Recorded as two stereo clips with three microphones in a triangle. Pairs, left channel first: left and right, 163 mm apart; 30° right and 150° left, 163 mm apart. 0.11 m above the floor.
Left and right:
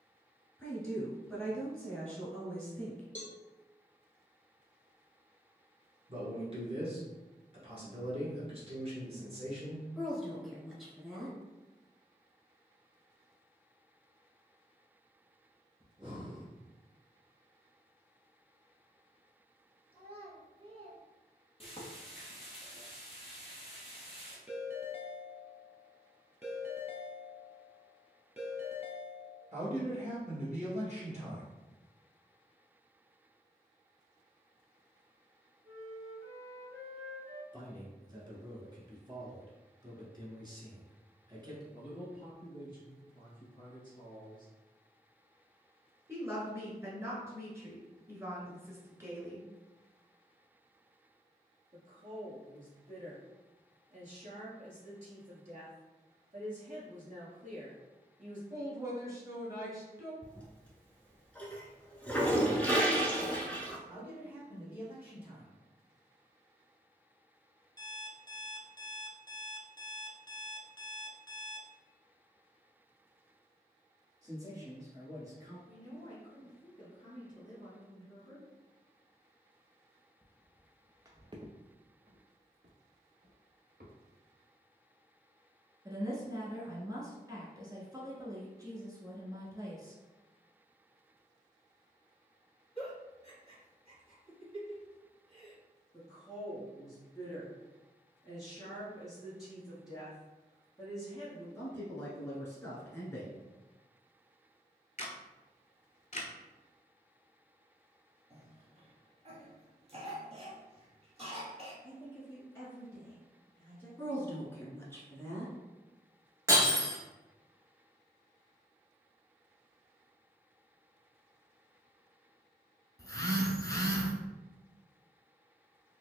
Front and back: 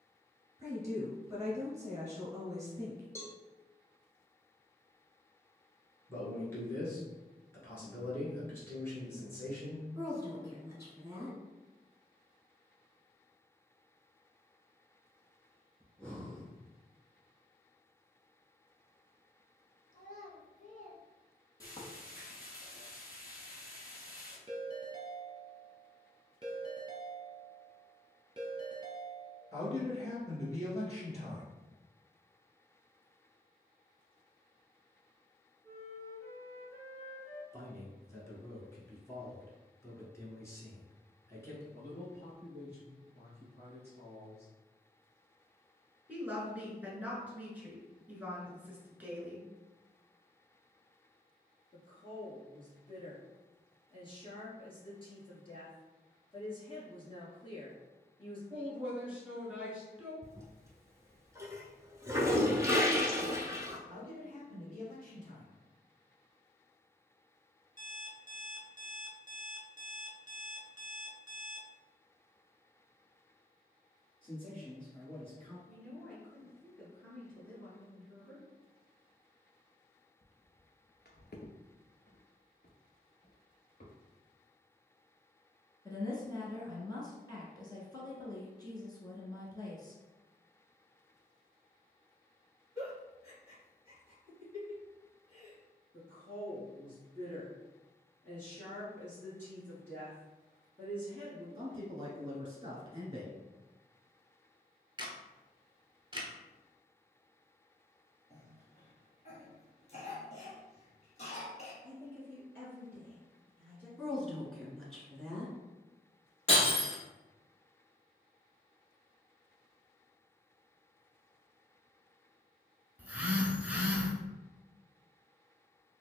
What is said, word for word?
Pray do, but I don't say I shall always think. But when we do this, the possibility of distinguishing the sensation... Girls don't care much for that. How did it happen to be election time? Finding that the road could be followed, though but dimly seen, I kept a little population occupy its halls. We love meat, but not Dmitri, Ivan insisted gaily. The cold was bitter, as sharp as the teeth of death, but his head was now clear. He was cold weather, snow and ice, don't. How did it happen to be election time? Sensations are what is com- You know, I couldn't think of coming to live on the river. But in this matter, I must act as I fully believe Jesus would in my place. The cold was bitter, as sharp as the teeth of death, but his head would... Some people like the liver stuffed and baked. I think of you every day. The girls don't care much for that.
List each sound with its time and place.
0.6 s a woman speaking: 165° left, 1.2 m
3.1 s a cowbell: 45° left, 0.8 m
6.1 s a man speaking: 95° right, 1.6 m
9.9 s a woman speaking: 170° right, 1.4 m
15.8 s breathing: 105° right, 1.6 m
19.9 s a child speaking: 45° right, 1.4 m
21.6 s frying: 35° left, 1.3 m
24.5 s a ringtone: 160° right, 0.9 m
29.5 s a man speaking: 95° right, 1.7 m
35.6 s a flute: 40° left, 1.9 m
37.5 s a man speaking: 80° right, 1.2 m
41.7 s a man speaking: 85° left, 1.8 m
46.1 s a woman speaking: 140° right, 1.1 m
51.7 s a woman speaking: 80° right, 1.6 m
58.5 s a woman speaking: 135° right, 1.2 m
60.2 s a toilet flushing: 150° left, 0.7 m
63.9 s a man speaking: 10° right, 1.7 m
67.8 s an alarm clock: 125° left, 0.5 m
74.2 s a man speaking: 35° right, 1.5 m
75.7 s a woman speaking: 50° left, 1.4 m
80.2 s footsteps: 15° left, 0.8 m; by 83.9 s 70° right, 1.9 m
85.8 s a woman speaking: 55° right, 1.1 m
92.8 s a giggle: 90° left, 1.9 m
95.9 s a woman speaking: 35° left, 1.6 m
101.5 s a man speaking: 150° left, 1.4 m
105.0 s a camera shutter: 100° left, 0.6 m
108.3 s a cough: 55° right, 1.6 m
111.8 s a woman speaking: 35° left, 1.4 m
114.0 s a woman speaking: 50° left, 1.1 m
116.5 s breaking glass: 30° right, 1.1 m
123.0 s a phone buzzing: 90° left, 0.7 m